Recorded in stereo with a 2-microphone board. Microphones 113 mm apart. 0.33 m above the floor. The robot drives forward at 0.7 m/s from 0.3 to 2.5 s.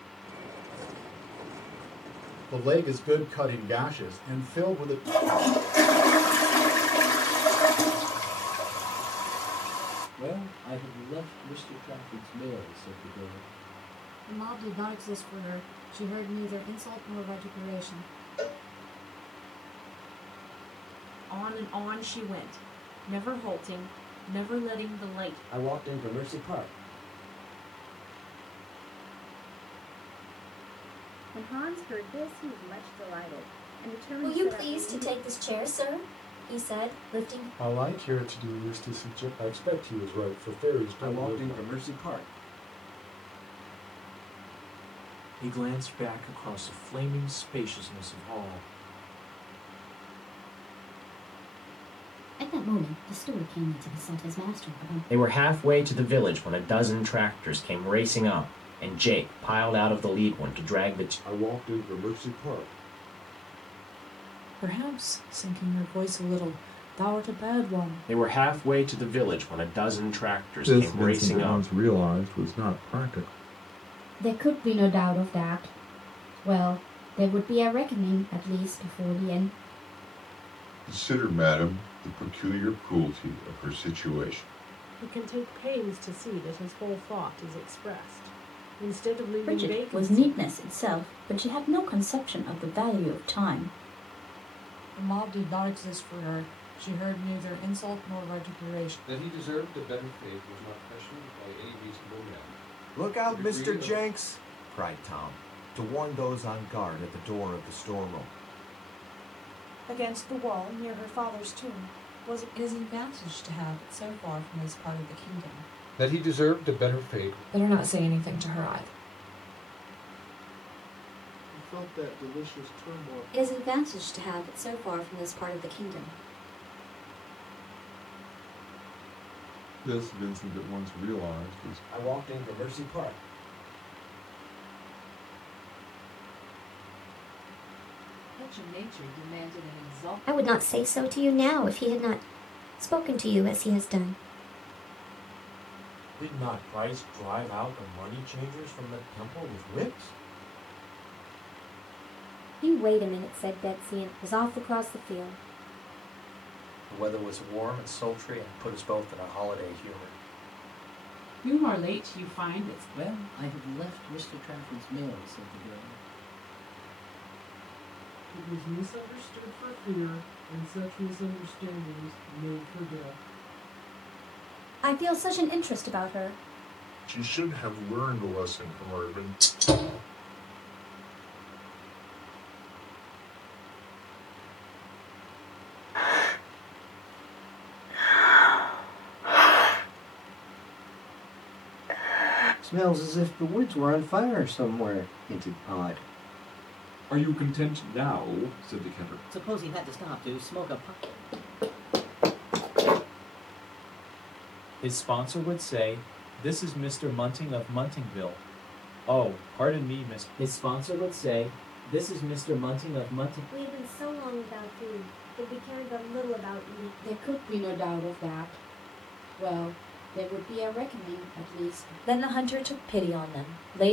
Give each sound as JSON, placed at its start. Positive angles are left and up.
{"t": 2.5, "sound": "a man speaking", "side_deg": -30, "distance_m": 1.5}
{"t": 5.0, "sound": "a toilet flushing", "side_deg": 30, "distance_m": 0.7}
{"t": 10.2, "sound": "a man speaking", "side_deg": 10, "distance_m": 4.0}
{"t": 14.3, "sound": "a woman speaking", "side_deg": -40, "distance_m": 1.4}
{"t": 18.4, "sound": "a cowbell", "side_deg": 0, "distance_m": 2.5}
{"t": 21.3, "sound": "a woman speaking", "side_deg": -30, "distance_m": 2.0}
{"t": 25.5, "sound": "a man speaking", "side_deg": -35, "distance_m": 1.2}
{"t": 31.3, "sound": "a woman speaking", "side_deg": -10, "distance_m": 4.0}
{"t": 34.2, "sound": "a woman speaking", "side_deg": -35, "distance_m": 1.4}
{"t": 37.6, "sound": "a man speaking", "side_deg": 20, "distance_m": 1.7}
{"t": 39.4, "sound": "a man speaking", "side_deg": -45, "distance_m": 1.2}
{"t": 41.0, "sound": "a man speaking", "side_deg": 10, "distance_m": 3.0}
{"t": 45.4, "sound": "a man speaking", "side_deg": -5, "distance_m": 3.0}
{"t": 52.4, "sound": "a woman speaking", "side_deg": -5, "distance_m": 1.7}
{"t": 55.1, "sound": "a man speaking", "side_deg": -20, "distance_m": 1.4}
{"t": 61.2, "sound": "a man speaking", "side_deg": -25, "distance_m": 1.2}
{"t": 64.6, "sound": "a woman speaking", "side_deg": -35, "distance_m": 1.0}
{"t": 68.1, "sound": "a man speaking", "side_deg": 10, "distance_m": 2.5}
{"t": 70.7, "sound": "a man speaking", "side_deg": -20, "distance_m": 0.9}
{"t": 74.2, "sound": "a woman speaking", "side_deg": -15, "distance_m": 1.0}
{"t": 80.9, "sound": "a man speaking", "side_deg": -10, "distance_m": 2.0}
{"t": 85.0, "sound": "a woman speaking", "side_deg": -25, "distance_m": 0.9}
{"t": 89.5, "sound": "a woman speaking", "side_deg": -20, "distance_m": 1.6}
{"t": 95.0, "sound": "a woman speaking", "side_deg": 40, "distance_m": 1.1}
{"t": 99.1, "sound": "a man speaking", "side_deg": 5, "distance_m": 3.0}
{"t": 103.0, "sound": "a man speaking", "side_deg": 20, "distance_m": 0.8}
{"t": 109.9, "sound": "a woman speaking", "side_deg": -25, "distance_m": 1.9}
{"t": 112.5, "sound": "a woman speaking", "side_deg": 0, "distance_m": 2.0}
{"t": 116.0, "sound": "a man speaking", "side_deg": 30, "distance_m": 1.0}
{"t": 117.5, "sound": "a woman speaking", "side_deg": -40, "distance_m": 1.4}
{"t": 121.5, "sound": "a man speaking", "side_deg": 10, "distance_m": 3.0}
{"t": 123.3, "sound": "a woman speaking", "side_deg": -5, "distance_m": 2.5}
{"t": 129.8, "sound": "a man speaking", "side_deg": 0, "distance_m": 1.9}
{"t": 131.9, "sound": "a man speaking", "side_deg": 0, "distance_m": 2.5}
{"t": 138.4, "sound": "a woman speaking", "side_deg": -10, "distance_m": 3.0}
{"t": 140.3, "sound": "a woman speaking", "side_deg": 5, "distance_m": 0.9}
{"t": 146.2, "sound": "a man speaking", "side_deg": -25, "distance_m": 1.9}
{"t": 152.6, "sound": "a woman speaking", "side_deg": 15, "distance_m": 1.8}
{"t": 156.9, "sound": "a man speaking", "side_deg": 5, "distance_m": 2.0}
{"t": 161.4, "sound": "a woman speaking", "side_deg": 5, "distance_m": 3.0}
{"t": 162.9, "sound": "a man speaking", "side_deg": 5, "distance_m": 4.0}
{"t": 168.3, "sound": "a woman speaking", "side_deg": -45, "distance_m": 1.5}
{"t": 174.8, "sound": "a woman speaking", "side_deg": -30, "distance_m": 1.1}
{"t": 177.1, "sound": "a man speaking", "side_deg": -10, "distance_m": 2.5}
{"t": 179.4, "sound": "a gunshot", "side_deg": 0, "distance_m": 2.5}
{"t": 185.9, "sound": "breathing", "side_deg": 25, "distance_m": 0.7}
{"t": 192.6, "sound": "a man speaking", "side_deg": -5, "distance_m": 4.0}
{"t": 197.1, "sound": "a man speaking", "side_deg": -10, "distance_m": 3.5}
{"t": 199.3, "sound": "a man speaking", "side_deg": -10, "distance_m": 4.0}
{"t": 201.0, "sound": "running footsteps", "side_deg": 5, "distance_m": 0.7}
{"t": 204.8, "sound": "a man speaking", "side_deg": 5, "distance_m": 1.1}
{"t": 210.4, "sound": "a man speaking", "side_deg": -15, "distance_m": 3.0}
{"t": 213.5, "sound": "a woman speaking", "side_deg": -15, "distance_m": 1.0}
{"t": 217.0, "sound": "a woman speaking", "side_deg": -5, "distance_m": 3.0}
{"t": 222.1, "sound": "a woman speaking", "side_deg": 15, "distance_m": 1.4}